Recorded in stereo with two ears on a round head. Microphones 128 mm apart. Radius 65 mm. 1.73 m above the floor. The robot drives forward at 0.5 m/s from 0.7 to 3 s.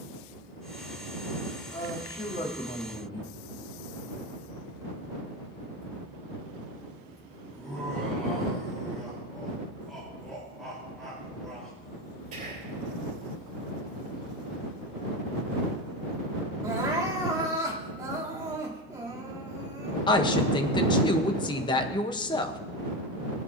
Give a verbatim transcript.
I should think that you would see that yourself.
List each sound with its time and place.
1.7 s a man speaking: 25° left (ahead or behind), 3.5 m; by 3.3 s 35° left (ahead or behind), 3 m
7.5 s laughter: 5° right (ahead or behind), 6 m
12.3 s whispering: 45° right (ahead or behind), 4 m
16.6 s crying: 25° right (ahead or behind), 1.9 m
20.1 s a woman speaking: 30° left (ahead or behind), 1.0 m